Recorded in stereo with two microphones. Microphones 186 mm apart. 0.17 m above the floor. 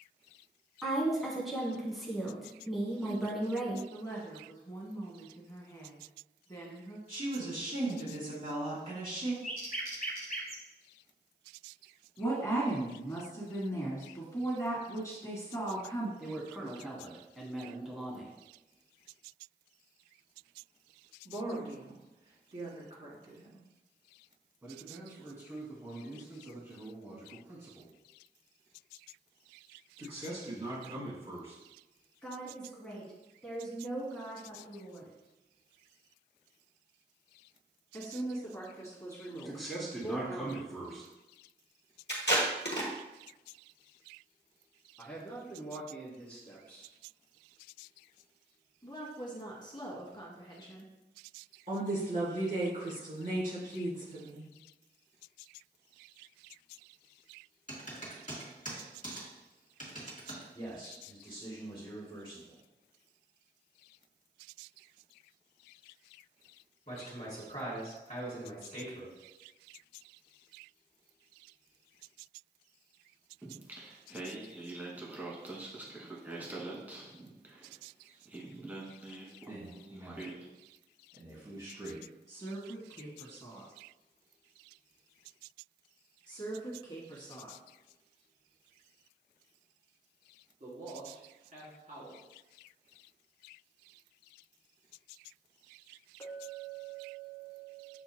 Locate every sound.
0.8 s a woman speaking: centre (ahead or behind), 1.0 m
3.9 s a woman speaking: 20° left (ahead or behind), 1.1 m
7.1 s a woman speaking: 50° right (ahead or behind), 2 m
9.4 s a bird: 50° left (ahead or behind), 0.8 m
12.2 s a woman speaking: 15° left (ahead or behind), 1.9 m
16.2 s a man speaking: centre (ahead or behind), 1.2 m
21.2 s a woman speaking: 35° right (ahead or behind), 1.9 m
24.6 s a man speaking: 15° right (ahead or behind), 1.1 m
30.0 s a man speaking: 30° right (ahead or behind), 1.8 m
32.2 s a woman speaking: 5° left (ahead or behind), 1.2 m
37.9 s a woman speaking: 15° left (ahead or behind), 1.6 m
39.5 s a man speaking: centre (ahead or behind), 1.6 m
42.1 s tape being pulled: 70° left (ahead or behind), 1.3 m
45.0 s a man speaking: 10° left (ahead or behind), 1.2 m
48.8 s a woman speaking: 25° left (ahead or behind), 1.2 m
51.7 s a woman speaking: 45° right (ahead or behind), 2.0 m
57.7 s typing on a keyboard: 40° left (ahead or behind), 1.8 m
60.5 s a man speaking: 25° left (ahead or behind), 2.0 m
66.9 s a man speaking: 40° left (ahead or behind), 1.7 m
73.4 s singing: 10° right (ahead or behind), 0.9 m
79.5 s a man speaking: 20° right (ahead or behind), 1.5 m
82.3 s a woman speaking: 20° left (ahead or behind), 1.0 m
86.3 s a woman speaking: 25° left (ahead or behind), 1.5 m
90.6 s a man speaking: 45° right (ahead or behind), 2.0 m
96.2 s a clink: 15° left (ahead or behind), 1.1 m